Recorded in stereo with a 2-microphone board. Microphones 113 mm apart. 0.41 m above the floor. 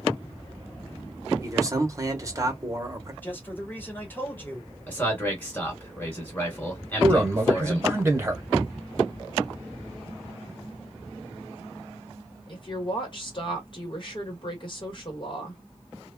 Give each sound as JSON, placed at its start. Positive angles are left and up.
{"t": 1.4, "sound": "a man speaking", "side_deg": -30, "distance_m": 1.0}
{"t": 3.2, "sound": "a man speaking", "side_deg": 15, "distance_m": 1.4}
{"t": 4.9, "sound": "a man speaking", "side_deg": 15, "distance_m": 1.8}
{"t": 7.0, "sound": "a man speaking", "side_deg": -25, "distance_m": 1.3}
{"t": 12.5, "sound": "a woman speaking", "side_deg": 45, "distance_m": 1.1}